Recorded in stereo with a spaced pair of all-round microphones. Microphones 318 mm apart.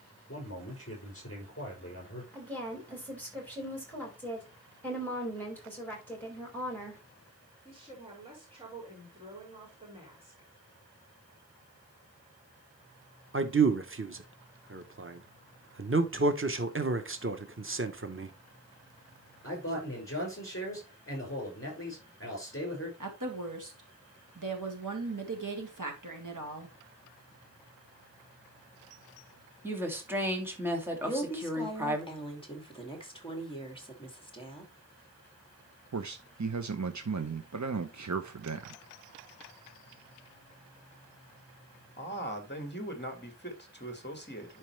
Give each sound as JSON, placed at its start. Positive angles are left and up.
{"t": 0.3, "sound": "a man speaking", "side_deg": 45, "distance_m": 5.5}
{"t": 2.3, "sound": "a woman speaking", "side_deg": 5, "distance_m": 4.5}
{"t": 7.7, "sound": "a woman speaking", "side_deg": -15, "distance_m": 4.0}
{"t": 13.3, "sound": "a man speaking", "side_deg": -40, "distance_m": 0.8}
{"t": 19.4, "sound": "a man speaking", "side_deg": 40, "distance_m": 5.5}
{"t": 23.0, "sound": "a woman speaking", "side_deg": -70, "distance_m": 1.9}
{"t": 29.6, "sound": "a woman speaking", "side_deg": -5, "distance_m": 2.0}
{"t": 31.1, "sound": "a woman speaking", "side_deg": 15, "distance_m": 2.0}
{"t": 35.9, "sound": "a man speaking", "side_deg": -60, "distance_m": 0.7}
{"t": 42.0, "sound": "a man speaking", "side_deg": 35, "distance_m": 1.5}